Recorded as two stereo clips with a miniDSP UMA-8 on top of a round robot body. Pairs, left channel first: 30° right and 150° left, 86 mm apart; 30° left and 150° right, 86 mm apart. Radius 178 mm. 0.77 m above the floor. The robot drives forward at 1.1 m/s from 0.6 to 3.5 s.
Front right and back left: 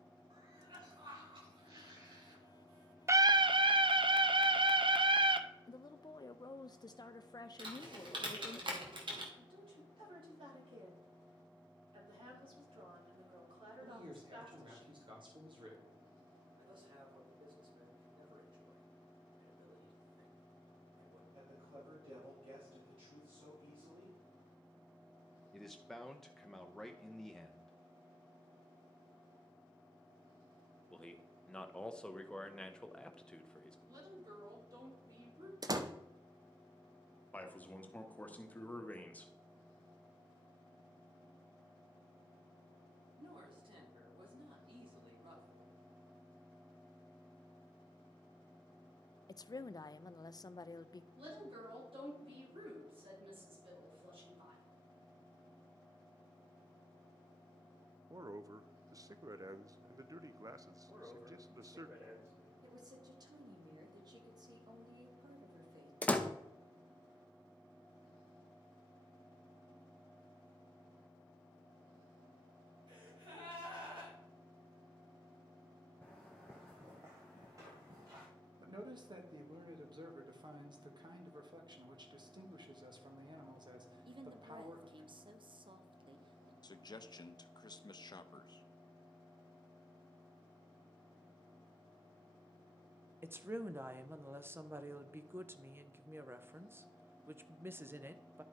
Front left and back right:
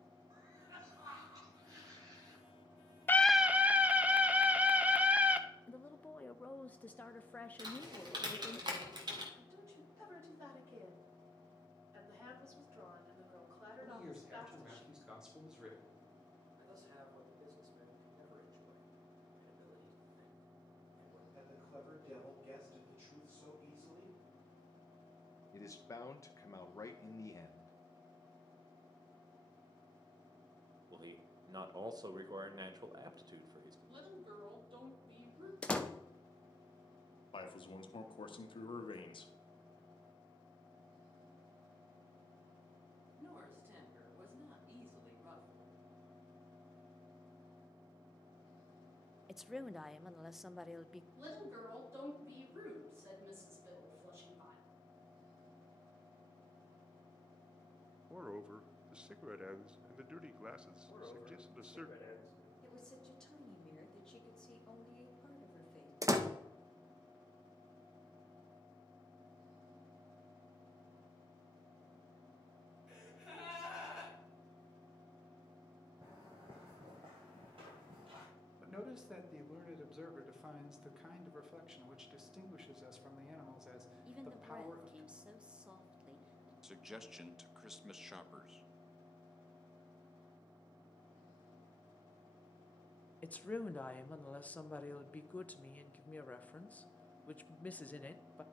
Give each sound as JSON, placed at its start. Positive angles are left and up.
{"t": 0.3, "sound": "a cough", "azimuth_deg": 160, "distance_m": 5.5}
{"t": 3.1, "sound": "a scream", "azimuth_deg": 95, "distance_m": 0.6}
{"t": 5.7, "sound": "a woman speaking", "azimuth_deg": -35, "distance_m": 0.6}
{"t": 7.6, "sound": "typing on a keyboard", "azimuth_deg": 175, "distance_m": 1.8}
{"t": 9.3, "sound": "a woman speaking", "azimuth_deg": 155, "distance_m": 4.5}
{"t": 13.8, "sound": "a man speaking", "azimuth_deg": 130, "distance_m": 2.0}
{"t": 16.6, "sound": "a man speaking", "azimuth_deg": 170, "distance_m": 3.0}
{"t": 21.3, "sound": "a man speaking", "azimuth_deg": 150, "distance_m": 4.0}
{"t": 25.5, "sound": "a man speaking", "azimuth_deg": 55, "distance_m": 0.8}
{"t": 30.9, "sound": "a man speaking", "azimuth_deg": -110, "distance_m": 0.9}
{"t": 33.9, "sound": "a woman speaking", "azimuth_deg": -165, "distance_m": 2.5}
{"t": 35.6, "sound": "a door slam", "azimuth_deg": 110, "distance_m": 0.8}
{"t": 37.3, "sound": "a man speaking", "azimuth_deg": 40, "distance_m": 1.1}
{"t": 43.2, "sound": "a woman speaking", "azimuth_deg": 145, "distance_m": 3.0}
{"t": 49.3, "sound": "a woman speaking", "azimuth_deg": -65, "distance_m": 0.5}
{"t": 51.1, "sound": "a woman speaking", "azimuth_deg": 150, "distance_m": 4.0}
{"t": 58.1, "sound": "a man speaking", "azimuth_deg": 135, "distance_m": 0.6}
{"t": 60.9, "sound": "a man speaking", "azimuth_deg": 95, "distance_m": 2.0}
{"t": 62.6, "sound": "a woman speaking", "azimuth_deg": 115, "distance_m": 2.0}
{"t": 66.0, "sound": "a door slam", "azimuth_deg": -105, "distance_m": 0.9}
{"t": 72.9, "sound": "a gasp", "azimuth_deg": 130, "distance_m": 4.0}
{"t": 76.0, "sound": "footsteps", "azimuth_deg": -105, "distance_m": 0.8}
{"t": 78.6, "sound": "a man speaking", "azimuth_deg": 130, "distance_m": 1.6}
{"t": 84.0, "sound": "a woman speaking", "azimuth_deg": 135, "distance_m": 0.9}
{"t": 86.6, "sound": "a man speaking", "azimuth_deg": -65, "distance_m": 0.7}
{"t": 93.2, "sound": "a woman speaking", "azimuth_deg": 95, "distance_m": 0.8}